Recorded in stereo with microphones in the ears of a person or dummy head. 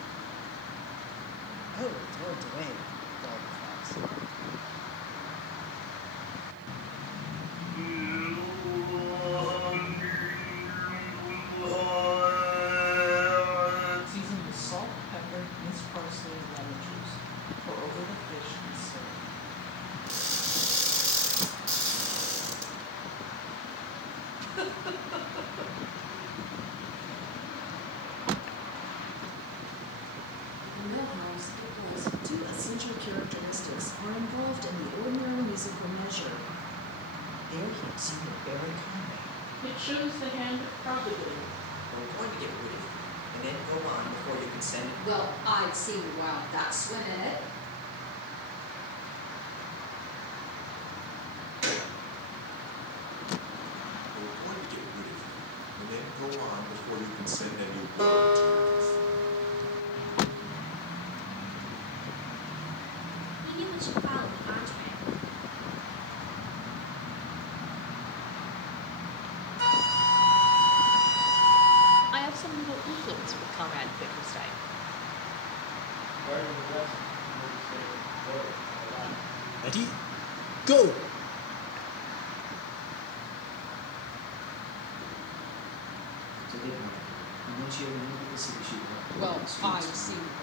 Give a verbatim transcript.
Oh, it's going to rain. Season with salt, pepper, minced parsley, and lemon juice. Pour over the fish and serve. Millhouse equals two essential characteristics are involved in the ordinary musical measure. There he exceeded very kindly. It shows the hand of probability. We're going to get rid of you, and then go on before you can send it. Well, I've seen wild ducks swim in it. We're going to get rid of you, and then go on before you can send any word to us. Maybe we should follow the contract. Some little influence with Conrad Bickerstein. Ready? Go! Well, I've seen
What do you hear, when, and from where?
1.7 s a man speaking: 20° left (ahead or behind), 1.1 m
7.6 s singing: 10° right (ahead or behind), 3.5 m
14.1 s a woman speaking: 5° left (ahead or behind), 2.5 m
20.1 s crushing: 35° right (ahead or behind), 1.3 m
24.4 s laughter: 15° right (ahead or behind), 2.5 m
30.6 s a woman speaking: 75° right (ahead or behind), 3.5 m
32.2 s a woman speaking: 65° right (ahead or behind), 1.8 m
37.5 s a man speaking: 40° right (ahead or behind), 1.7 m
39.6 s a woman speaking: 20° right (ahead or behind), 2.5 m
41.9 s a man speaking: 85° right, 3.5 m
45.0 s a woman speaking: 60° right (ahead or behind), 3 m
51.6 s a gunshot: 65° right (ahead or behind), 1.3 m
54.1 s a man speaking: 80° right, 2 m
58.0 s a guitar: 75° right (ahead or behind), 3.5 m
63.4 s a woman speaking: 75° right (ahead or behind), 3 m
69.6 s a flute: 70° right (ahead or behind), 1.1 m
72.1 s a woman speaking: 5° left (ahead or behind), 0.9 m
76.1 s a man speaking: 10° right (ahead or behind), 5.5 m
79.6 s a man speaking: 60° left (ahead or behind), 0.5 m
86.5 s a man speaking: 55° right (ahead or behind), 2.5 m
89.2 s a woman speaking: 15° right (ahead or behind), 1.0 m